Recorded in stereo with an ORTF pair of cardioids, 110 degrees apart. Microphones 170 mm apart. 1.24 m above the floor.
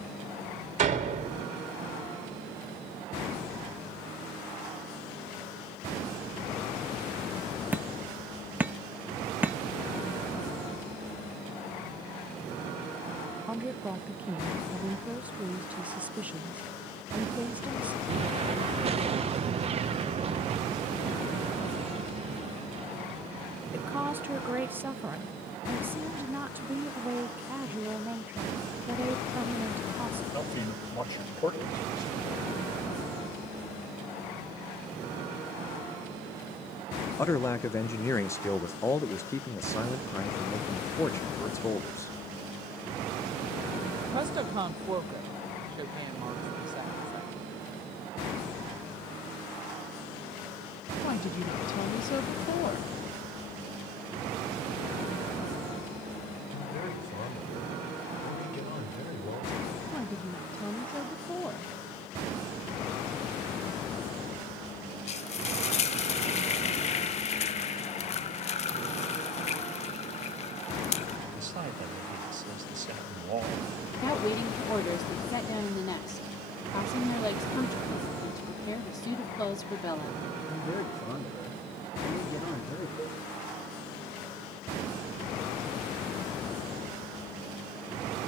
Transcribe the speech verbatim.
Andre brought the king, having first raised his suspicions, and placed on the It caused her great suffering, and it seemed not to be of a casual nature, but a permanent possibility. Nothing of much importance. Utter lack of engineering skill was all that was keeping the Silent Pine from making a fortune for its holders. Costa con fuoco, Chopin marks the satisfaction. Why did you not tell me so before? I'm very fond of her. We get on very well. Why did you not tell me so before? Beside that, it says the second wall. Without waiting for orders, they sat down in the nest, crossing their legs comfortably and to prepare a suit of clothes for Bella. I'm very fond of her. We get on very quick.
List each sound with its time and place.
0.8 s a door slam: 45° right, 2 m
7.7 s hammering: 10° right, 0.9 m
13.5 s a woman speaking: 10° right, 0.7 m
18.1 s an explosion: 35° right, 0.9 m
23.7 s a woman speaking: 10° right, 1.2 m
30.3 s a man speaking: 20° left, 4.5 m
37.2 s a man speaking: 15° left, 0.8 m
44.1 s a woman speaking: 25° right, 1.0 m
51.0 s a woman speaking: 55° left, 1.5 m
56.5 s a man speaking: 60° left, 6.5 m
59.9 s a woman speaking: 10° left, 0.9 m
65.1 s frying: 40° left, 0.6 m
71.3 s a man speaking: 50° right, 2 m
73.9 s a woman speaking: 20° left, 2.5 m
80.5 s a man speaking: 25° left, 3.5 m
83.0 s a cowbell: 10° left, 2.5 m